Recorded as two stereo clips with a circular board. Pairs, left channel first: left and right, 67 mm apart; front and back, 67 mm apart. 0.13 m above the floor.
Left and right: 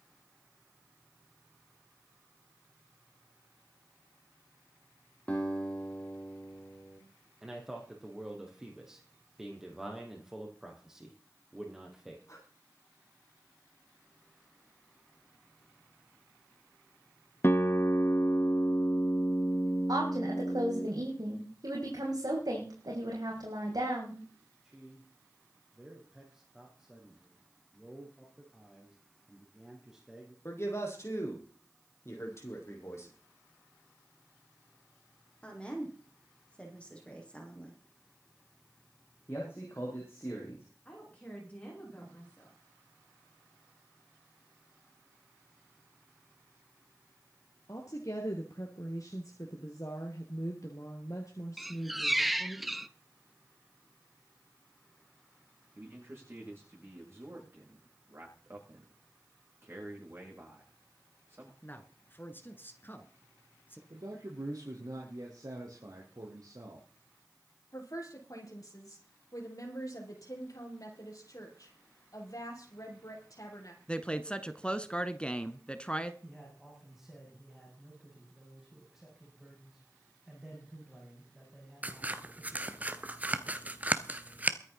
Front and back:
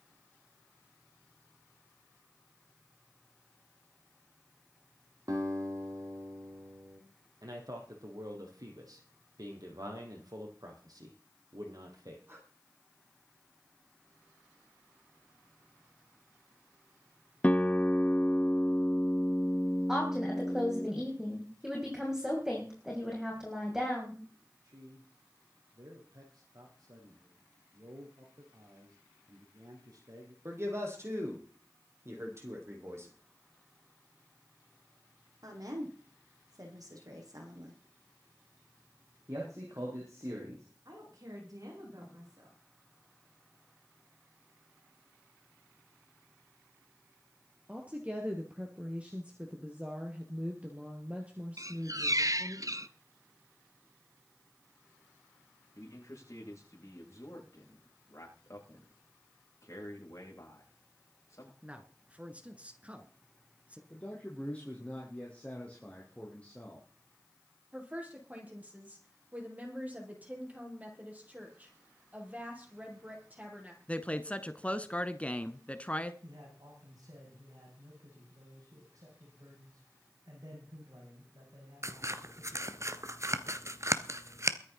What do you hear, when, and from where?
5.3 s a guitar: 160° left, 4 m
7.4 s a man speaking: 170° right, 4.5 m
12.3 s breathing: 130° left, 5.5 m
17.4 s a guitar: 55° left, 0.9 m
19.9 s a woman speaking: 95° right, 6 m
24.6 s a man speaking: 175° right, 4.5 m
30.4 s a man speaking: 135° left, 4.5 m
35.4 s a woman speaking: 165° left, 5 m
39.3 s a man speaking: 145° left, 6 m
40.9 s a woman speaking: 160° left, 8.5 m
47.7 s a woman speaking: 115° left, 2 m
51.6 s a squeak: straight behind, 0.6 m
55.8 s a man speaking: 35° right, 8 m
61.6 s a man speaking: 125° left, 1.9 m
63.9 s a man speaking: 70° right, 4 m
67.7 s a woman speaking: 115° left, 4.5 m
73.9 s a woman speaking: 40° left, 1.1 m
76.2 s a man speaking: 175° right, 6.5 m
81.8 s scissors: 150° right, 1.0 m